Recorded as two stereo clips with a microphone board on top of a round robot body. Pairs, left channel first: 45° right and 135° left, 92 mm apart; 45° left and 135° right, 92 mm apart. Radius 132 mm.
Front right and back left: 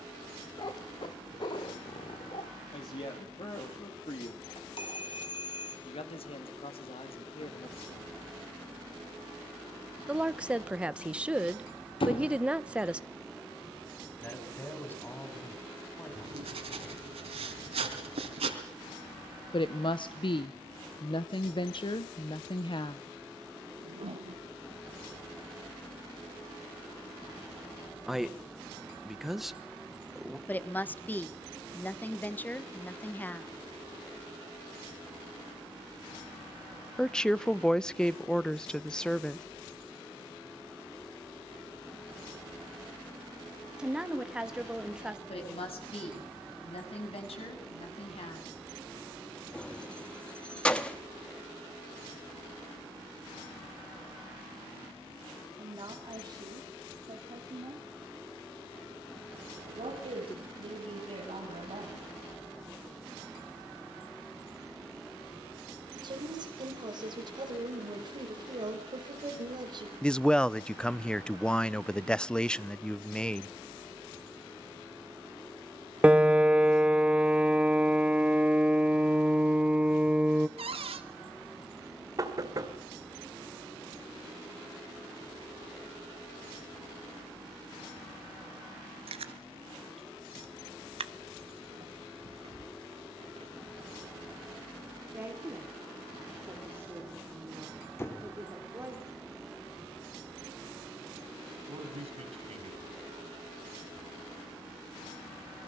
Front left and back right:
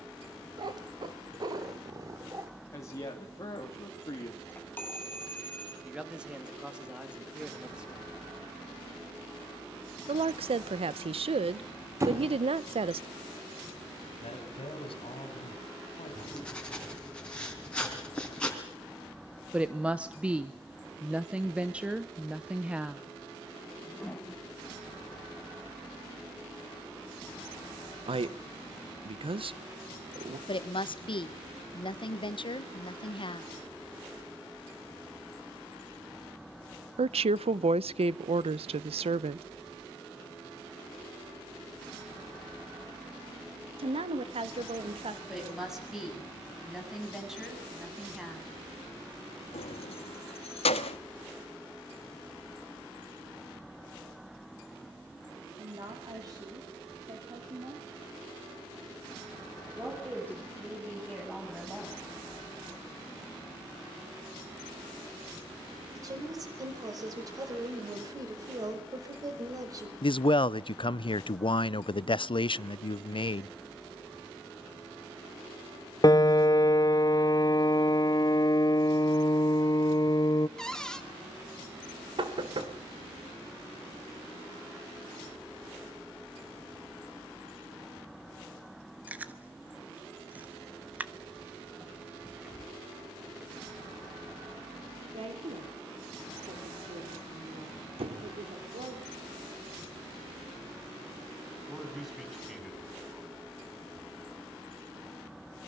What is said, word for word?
As yet, for, for you. He rubbed his hands across his eyes and peered into the sky. The lark said perhaps he should, but he did not satisfy. That tale is all but it must be. Nothing venture, nothing have. I... because? But it must be. Nothing venture, nothing have. Her cheerful voice gave orders to the servant. And none would Hasdrubal entrust, but it must be. Nothing venture, nothing have. And not as she, said Percinet. What is it leave you here longer alone? The generative impulses which other women were free to feel were forbidden luxury. It is well that you come here to whine over the desolation that you have made. Thank you, said the servant in Norse. It is a pleasure. What of these things came in from far?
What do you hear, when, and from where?
0.6 s a cat meowing: 90° right, 2 m; by 2.5 s 70° right, 0.9 m
2.7 s a woman speaking: 10° right, 2.5 m
4.5 s a chime: 20° right, 0.7 m
5.8 s a man speaking: 55° right, 2 m
10.1 s a woman speaking: 145° right, 0.8 m
12.0 s a squeak: 75° right, 1.5 m
14.2 s a man speaking: 25° left, 4.5 m
16.1 s writing: 125° left, 3.5 m
19.5 s a woman speaking: 60° right, 1.2 m
23.7 s a whoosh: 125° left, 2 m
28.1 s a man speaking: 140° right, 1.3 m
30.5 s a woman speaking: 25° left, 1.6 m
37.0 s a woman speaking: 125° right, 0.6 m
43.8 s a woman speaking: 145° right, 2 m
45.3 s a woman speaking: 50° right, 8 m
49.5 s keys jangling: 35° left, 1.1 m
55.6 s a woman speaking: straight behind, 3.5 m
59.6 s a woman speaking: 155° left, 8 m
66.0 s a woman speaking: 175° left, 5.5 m
70.0 s a man speaking: 35° left, 0.7 m
76.0 s a piano: 60° left, 0.8 m
80.6 s a cupboard door: 130° left, 1.9 m
82.2 s knocking: 170° right, 3 m
89.1 s chewing: 150° left, 1.2 m
95.1 s a woman speaking: 155° right, 3.5 m
98.0 s a squeak: 110° right, 1.4 m
101.7 s a man speaking: 140° left, 9 m